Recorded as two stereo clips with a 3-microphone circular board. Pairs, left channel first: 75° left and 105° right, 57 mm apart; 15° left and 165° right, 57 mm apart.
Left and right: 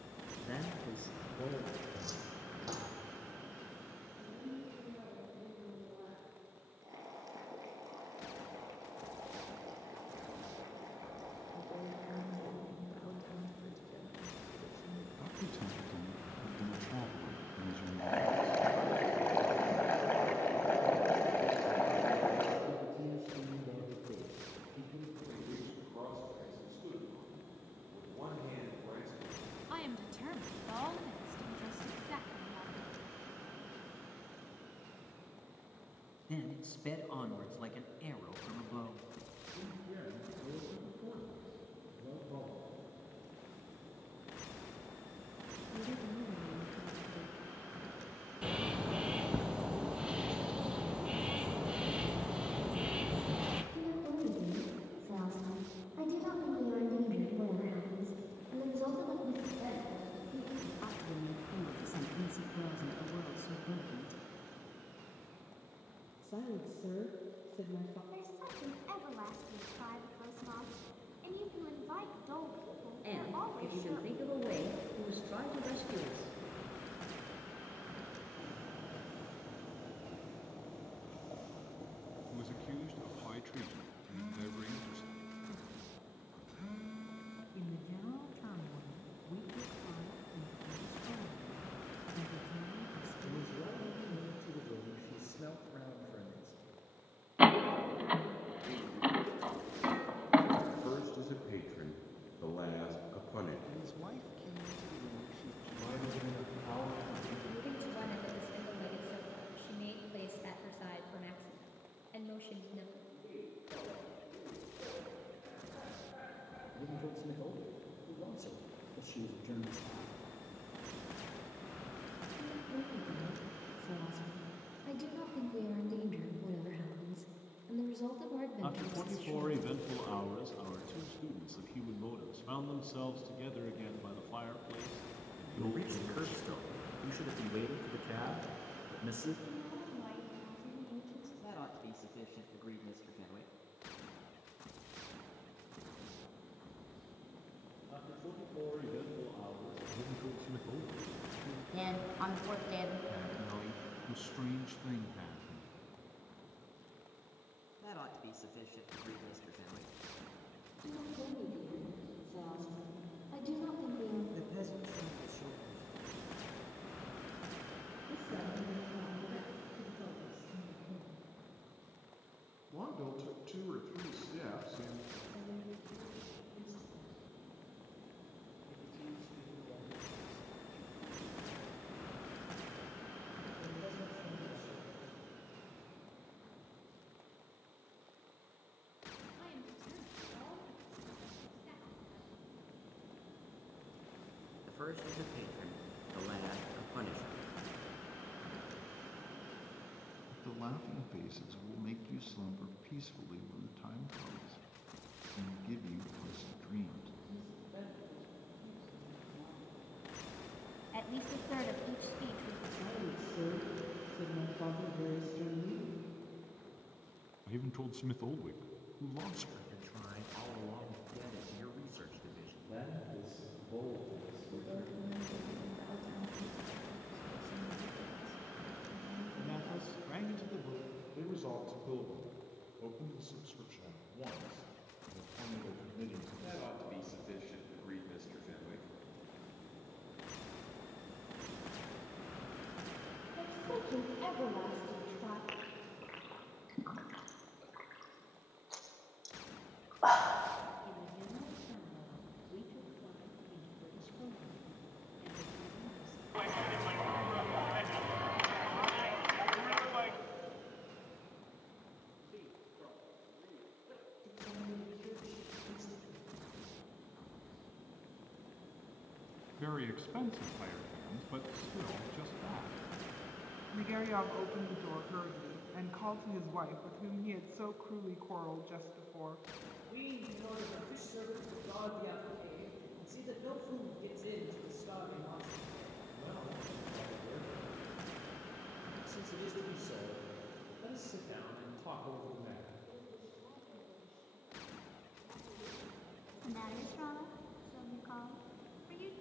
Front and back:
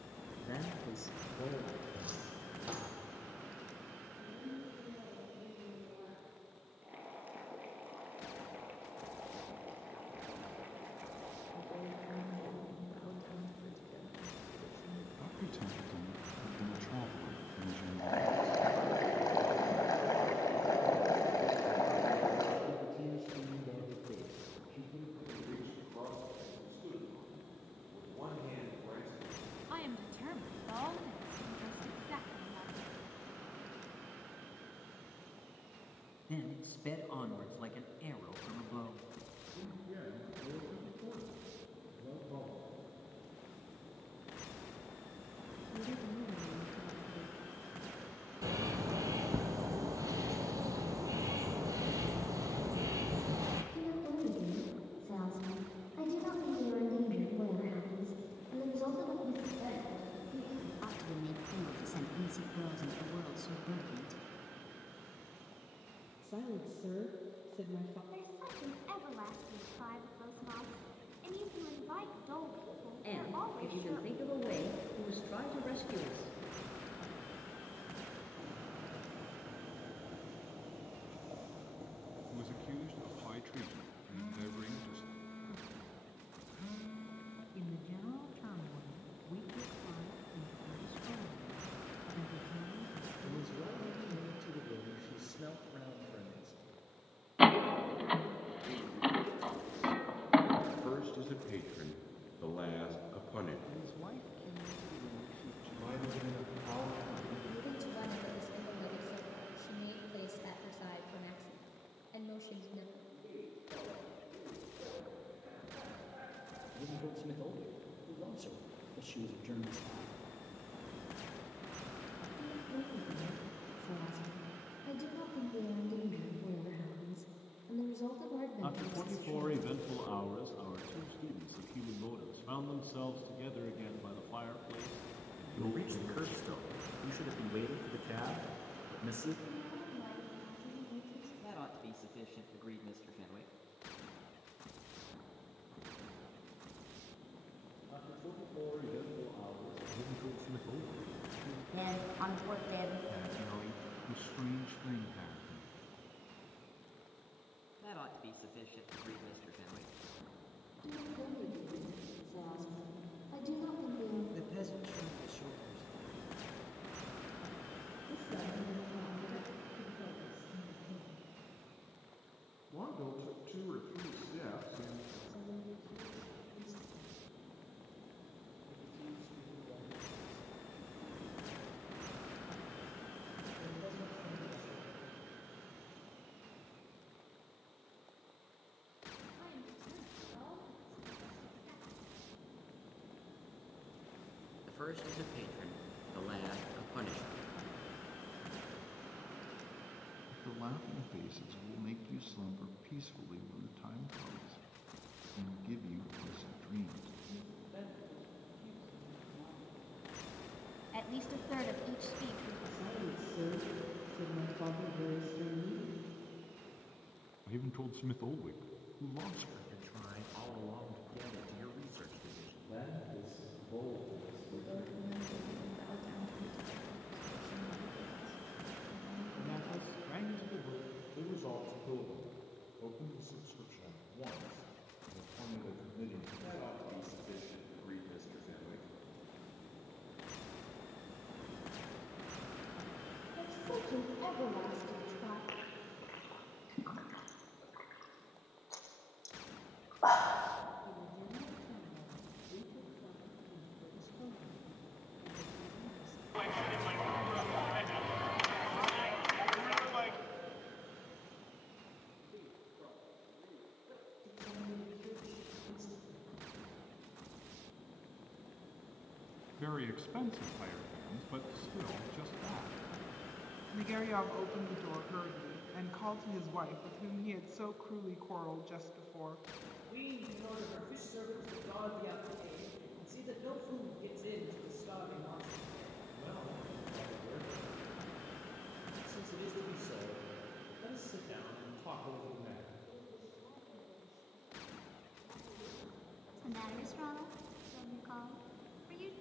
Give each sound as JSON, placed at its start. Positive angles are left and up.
{"t": 0.4, "sound": "a man speaking", "azimuth_deg": 10, "distance_m": 2.0}
{"t": 1.8, "sound": "a cupboard door", "azimuth_deg": -100, "distance_m": 3.0}
{"t": 4.2, "sound": "a woman speaking", "azimuth_deg": -150, "distance_m": 8.0}
{"t": 6.8, "sound": "boiling", "azimuth_deg": -110, "distance_m": 3.5}
{"t": 11.5, "sound": "a woman speaking", "azimuth_deg": 45, "distance_m": 4.0}
{"t": 15.2, "sound": "a man speaking", "azimuth_deg": 50, "distance_m": 1.5}
{"t": 18.0, "sound": "boiling", "azimuth_deg": 20, "distance_m": 5.0}
{"t": 22.6, "sound": "a man speaking", "azimuth_deg": -70, "distance_m": 3.0}
{"t": 25.2, "sound": "a man speaking", "azimuth_deg": -125, "distance_m": 6.0}
{"t": 29.7, "sound": "a woman speaking", "azimuth_deg": -165, "distance_m": 1.1}
{"t": 36.3, "sound": "a man speaking", "azimuth_deg": 35, "distance_m": 1.8}
{"t": 39.5, "sound": "a man speaking", "azimuth_deg": -125, "distance_m": 3.0}
{"t": 45.7, "sound": "a woman speaking", "azimuth_deg": -25, "distance_m": 2.0}
{"t": 48.4, "sound": "a bird", "azimuth_deg": 180, "distance_m": 1.6}
{"t": 53.7, "sound": "a woman speaking", "azimuth_deg": -55, "distance_m": 9.5}
{"t": 59.2, "sound": "a woman speaking", "azimuth_deg": -140, "distance_m": 6.5}
{"t": 60.8, "sound": "a woman speaking", "azimuth_deg": 95, "distance_m": 2.0}
{"t": 66.2, "sound": "a woman speaking", "azimuth_deg": 120, "distance_m": 4.0}
{"t": 68.1, "sound": "a woman speaking", "azimuth_deg": -120, "distance_m": 1.9}
{"t": 73.0, "sound": "a woman speaking", "azimuth_deg": -45, "distance_m": 3.0}
{"t": 78.4, "sound": "boiling", "azimuth_deg": 145, "distance_m": 6.0}
{"t": 82.3, "sound": "a man speaking", "azimuth_deg": 145, "distance_m": 1.2}
{"t": 84.0, "sound": "a phone buzzing", "azimuth_deg": -30, "distance_m": 1.4}
{"t": 87.5, "sound": "a woman speaking", "azimuth_deg": 65, "distance_m": 1.7}
{"t": 93.2, "sound": "a man speaking", "azimuth_deg": 115, "distance_m": 3.5}
{"t": 97.4, "sound": "a door slam", "azimuth_deg": -90, "distance_m": 1.2}
{"t": 100.7, "sound": "a man speaking", "azimuth_deg": 85, "distance_m": 2.5}
{"t": 103.7, "sound": "a man speaking", "azimuth_deg": -25, "distance_m": 1.8}
{"t": 105.6, "sound": "a man speaking", "azimuth_deg": 125, "distance_m": 4.5}
{"t": 107.5, "sound": "a woman speaking", "azimuth_deg": 15, "distance_m": 3.5}
{"t": 112.9, "sound": "a man speaking", "azimuth_deg": 175, "distance_m": 9.0}
{"t": 116.7, "sound": "a man speaking", "azimuth_deg": 110, "distance_m": 3.5}
{"t": 122.4, "sound": "a woman speaking", "azimuth_deg": -15, "distance_m": 4.0}
{"t": 128.6, "sound": "a man speaking", "azimuth_deg": 30, "distance_m": 1.4}
{"t": 135.6, "sound": "a man speaking", "azimuth_deg": -140, "distance_m": 2.0}
{"t": 139.4, "sound": "a woman speaking", "azimuth_deg": -20, "distance_m": 4.0}
{"t": 141.4, "sound": "a man speaking", "azimuth_deg": 100, "distance_m": 1.4}
{"t": 147.9, "sound": "a man speaking", "azimuth_deg": 5, "distance_m": 4.0}
{"t": 149.9, "sound": "a man speaking", "azimuth_deg": -155, "distance_m": 1.5}
{"t": 151.7, "sound": "a woman speaking", "azimuth_deg": -170, "distance_m": 1.7}
{"t": 153.1, "sound": "a man speaking", "azimuth_deg": 0, "distance_m": 1.2}
{"t": 157.8, "sound": "a man speaking", "azimuth_deg": 65, "distance_m": 1.7}
{"t": 160.8, "sound": "a woman speaking", "azimuth_deg": 0, "distance_m": 7.5}
{"t": 164.3, "sound": "a man speaking", "azimuth_deg": -85, "distance_m": 2.5}
{"t": 168.1, "sound": "a woman speaking", "azimuth_deg": -40, "distance_m": 3.5}
{"t": 172.7, "sound": "a man speaking", "azimuth_deg": -25, "distance_m": 1.9}
{"t": 175.1, "sound": "a woman speaking", "azimuth_deg": 5, "distance_m": 6.0}
{"t": 178.7, "sound": "a man speaking", "azimuth_deg": 150, "distance_m": 4.0}
{"t": 183.6, "sound": "a man speaking", "azimuth_deg": -140, "distance_m": 8.0}
{"t": 189.4, "sound": "a woman speaking", "azimuth_deg": 165, "distance_m": 4.5}
{"t": 194.7, "sound": "a man speaking", "azimuth_deg": -65, "distance_m": 1.8}
{"t": 200.3, "sound": "a man speaking", "azimuth_deg": 140, "distance_m": 1.7}
{"t": 207.3, "sound": "a woman speaking", "azimuth_deg": -105, "distance_m": 5.5}
{"t": 210.9, "sound": "a woman speaking", "azimuth_deg": 65, "distance_m": 1.1}
{"t": 212.7, "sound": "a woman speaking", "azimuth_deg": 145, "distance_m": 6.0}
{"t": 217.5, "sound": "a man speaking", "azimuth_deg": 5, "distance_m": 1.2}
{"t": 219.6, "sound": "a man speaking", "azimuth_deg": -135, "distance_m": 2.5}
{"t": 222.7, "sound": "a man speaking", "azimuth_deg": -25, "distance_m": 4.5}
{"t": 224.5, "sound": "a woman speaking", "azimuth_deg": -80, "distance_m": 4.0}
{"t": 229.4, "sound": "a man speaking", "azimuth_deg": 30, "distance_m": 1.8}
{"t": 231.2, "sound": "a man speaking", "azimuth_deg": -30, "distance_m": 4.5}
{"t": 236.4, "sound": "a man speaking", "azimuth_deg": -5, "distance_m": 4.0}
{"t": 243.4, "sound": "a woman speaking", "azimuth_deg": 5, "distance_m": 5.5}
{"t": 245.5, "sound": "a gasp", "azimuth_deg": -15, "distance_m": 4.0}
{"t": 250.8, "sound": "a woman speaking", "azimuth_deg": 0, "distance_m": 4.0}
{"t": 256.3, "sound": "a clap", "azimuth_deg": -80, "distance_m": 1.0}
{"t": 262.0, "sound": "a man speaking", "azimuth_deg": -170, "distance_m": 2.5}
{"t": 264.2, "sound": "a woman speaking", "azimuth_deg": 165, "distance_m": 9.5}
{"t": 269.6, "sound": "a man speaking", "azimuth_deg": -130, "distance_m": 1.1}
{"t": 273.7, "sound": "a woman speaking", "azimuth_deg": -85, "distance_m": 1.3}
{"t": 279.9, "sound": "a man speaking", "azimuth_deg": -130, "distance_m": 5.0}
{"t": 286.1, "sound": "a man speaking", "azimuth_deg": -125, "distance_m": 5.5}
{"t": 292.9, "sound": "a woman speaking", "azimuth_deg": -5, "distance_m": 9.5}
{"t": 296.3, "sound": "a woman speaking", "azimuth_deg": 115, "distance_m": 1.9}